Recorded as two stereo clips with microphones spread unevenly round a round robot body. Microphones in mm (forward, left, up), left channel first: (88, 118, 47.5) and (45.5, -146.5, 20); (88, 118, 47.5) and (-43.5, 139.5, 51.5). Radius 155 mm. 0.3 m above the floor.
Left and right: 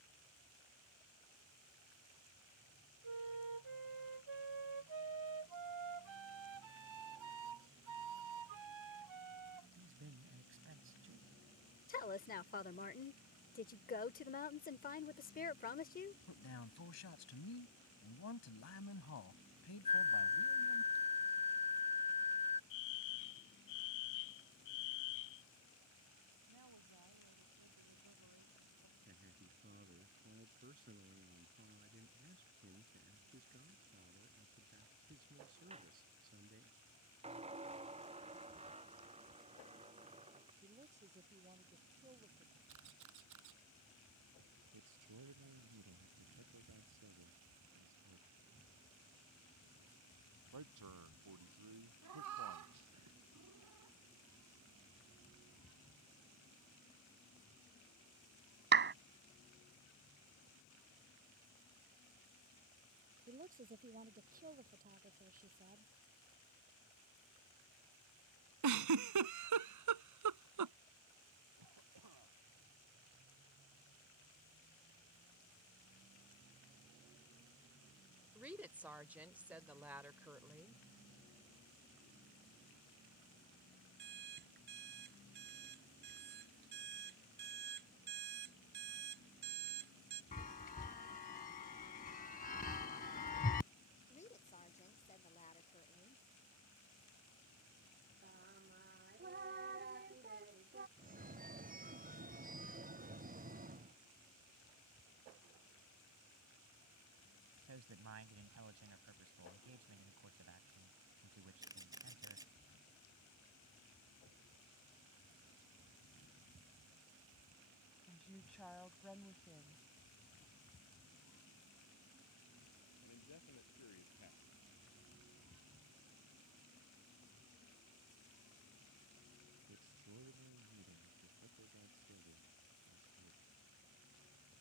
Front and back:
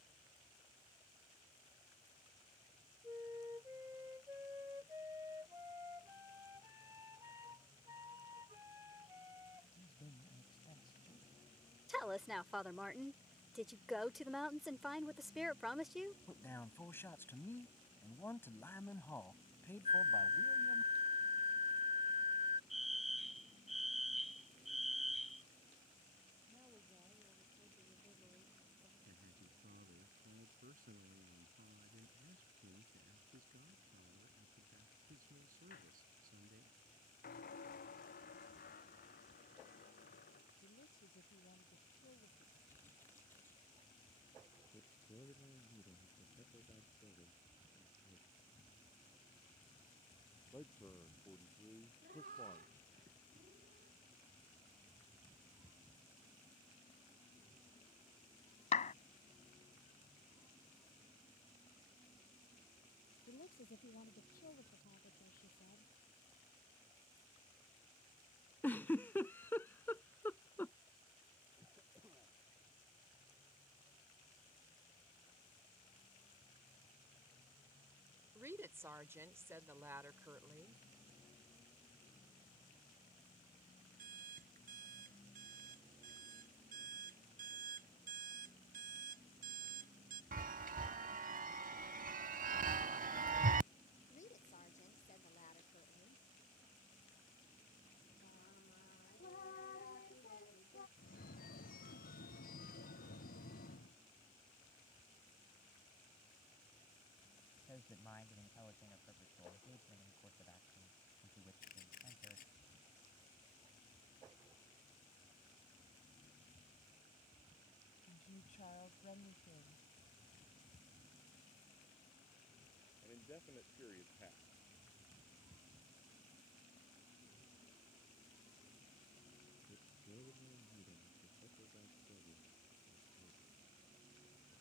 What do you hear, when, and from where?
3.0 s a flute: 110° right
9.8 s a man speaking: 70° right
11.9 s a woman speaking: 80° left
16.3 s a man speaking: 60° left
19.9 s a flute: 15° left
22.7 s a fire alarm: 80° left
26.5 s a woman speaking: 105° right
29.1 s a man speaking: 160° right
35.7 s a squeak: 30° right
40.6 s a woman speaking: 35° right
42.7 s a camera shutter: 90° right
44.7 s a man speaking: 85° right
50.5 s a man speaking: 90° right
52.0 s a cat meowing: 135° right
58.7 s a clap: 55° right
63.3 s a woman speaking: 40° right
68.6 s a giggle: 90° right
71.6 s a cough: 105° right
78.3 s a woman speaking: 155° right
84.0 s an alarm clock: 155° right
90.3 s a chime: 145° left
94.1 s a woman speaking: 15° left
98.2 s singing: 45° right
101.0 s a phone ringing: 40° right
107.7 s a man speaking: 85° right
111.6 s a camera shutter: 20° right
118.1 s a woman speaking: 10° right
123.0 s a man speaking: 65° left
129.7 s a man speaking: 75° right